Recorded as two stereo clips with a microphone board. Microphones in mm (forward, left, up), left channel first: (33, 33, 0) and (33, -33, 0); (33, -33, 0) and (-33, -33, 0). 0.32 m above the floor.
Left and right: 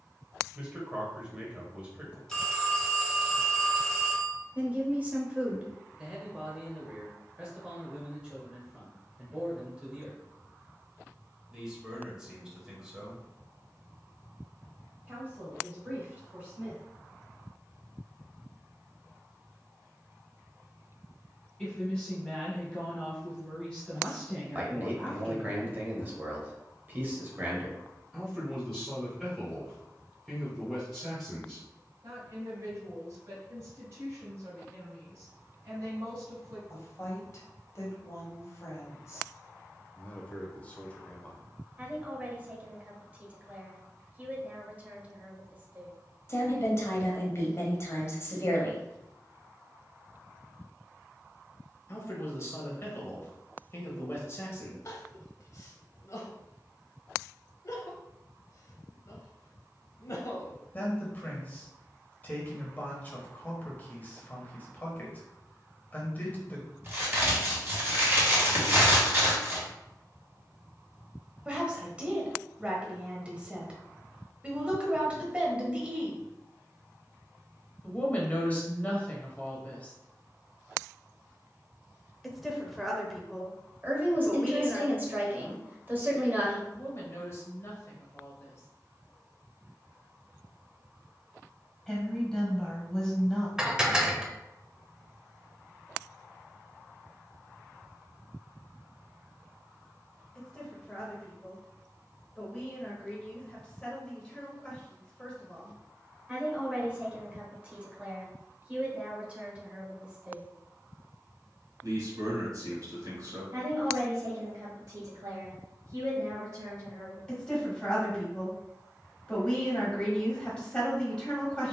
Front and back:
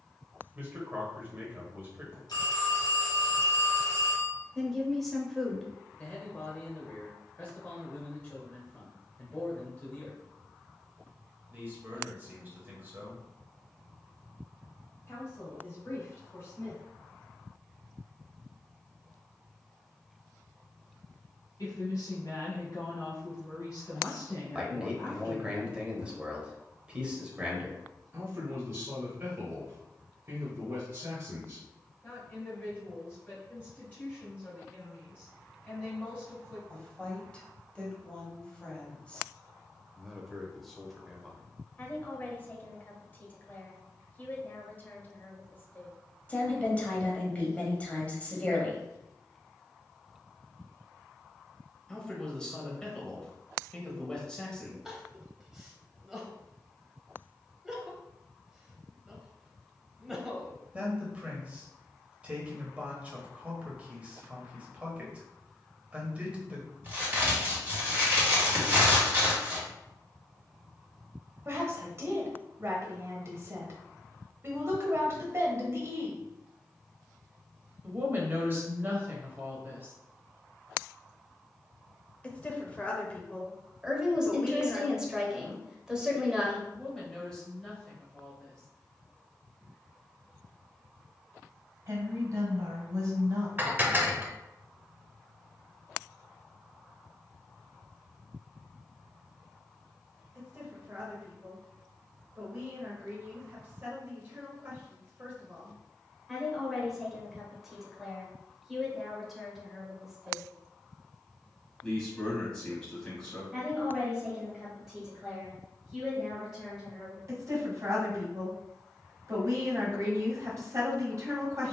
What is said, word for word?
Mister Crocker's makeup was prickly. Then give me some food. The heavy body in the rear pressed upon the women and children in front and bore them to the earth. At least Bernard seems to think so. Council is briefed for Smith. If the missing man had gone off with Maurice the Mustanger... Like Nate, the only grand thing in this world. Peace is grander. Alfred was the son of Ethelwulf, king of the West Saxons. Not individuals, but institutions are the enemies, and they most afflict... A fight that won friends. I'm not a very good soldier, am I? Having already taken the cup of tea to Clara, Hewitt now returned to her with the spoon. Sam had been tied up and beat many times severely. Alfred was the son of Ethelwulf, king of the West Saxons. No. No. No. No. Then the prince, taking a bunch of copper keys from his pocket, undid the... Perhaps I did, Raggedy Andy said. We will look around the bend in the E. The woman noticed nothing of all this. It's different for other people. Irving was interesting and striking, though certainly not... The woman noticed nothing of all this. Henry Dunbar was not... It's different for other people, but we in our green youth have to settle the eternal questions, first of all. Having already taken the cup of tea to Clara, Hewitt now returned to her with the spoon. At least Bernard seems to think so. Having already taken the cup of tea to Clara, Hewitt now returned to her with... It's different for other people, but we in our green youth have to settle the eternal question.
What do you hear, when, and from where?
0.6 s a man speaking: 145° right, 1.3 m
2.3 s a phone ringing: 5° left, 1.8 m
4.5 s a woman speaking: 85° right, 0.9 m
6.0 s a man speaking: 40° right, 0.9 m
11.5 s a man speaking: 160° right, 1.6 m
15.1 s a woman speaking: 35° right, 1.7 m
21.6 s a woman speaking: 15° left, 1.9 m
24.5 s a man speaking: 120° right, 1.1 m
28.1 s a man speaking: 175° right, 1.2 m
32.0 s a woman speaking: 55° right, 1.8 m
36.7 s a woman speaking: 70° left, 1.4 m
40.0 s a man speaking: 90° left, 0.9 m
41.8 s a woman speaking: 40° right, 1.0 m
46.3 s a woman speaking: 65° left, 1.3 m
51.9 s a man speaking: 75° left, 1.2 m
54.9 s crying: 100° left, 0.9 m
60.7 s a man speaking: 125° left, 1.3 m
66.8 s a crack: 130° right, 2 m
71.5 s a woman speaking: 155° right, 1.1 m
77.8 s a woman speaking: 145° left, 1.2 m
82.2 s a woman speaking: straight ahead, 0.8 m
83.8 s a woman speaking: 110° right, 1.1 m
86.7 s a woman speaking: 75° left, 1.1 m
91.9 s a woman speaking: 170° left, 1.7 m
93.6 s dishes clattering: 160° right, 0.6 m
100.3 s a woman speaking: 155° left, 1.0 m
106.3 s a woman speaking: 100° right, 1.2 m
111.8 s a man speaking: 75° right, 2.0 m
113.5 s a woman speaking: 90° right, 1.5 m
117.3 s a woman speaking: 165° left, 1.3 m